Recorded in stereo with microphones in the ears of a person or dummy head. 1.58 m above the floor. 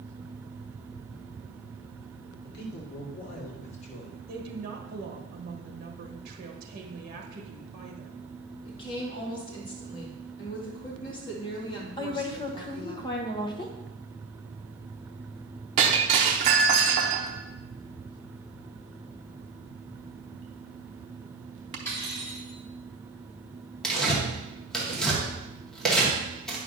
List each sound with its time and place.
2.4 s a man speaking: 60° left (ahead or behind), 2 m; by 4.2 s 35° left (ahead or behind), 1.8 m
4.3 s a woman speaking: 55° right (ahead or behind), 1.4 m
8.7 s a woman speaking: 30° left (ahead or behind), 2 m
12.0 s a woman speaking: 25° left (ahead or behind), 1.2 m
15.8 s breaking glass: 35° right (ahead or behind), 0.7 m
21.9 s cutlery clinking: 15° left (ahead or behind), 3 m
23.8 s tearing paper: 5° left (ahead or behind), 1.8 m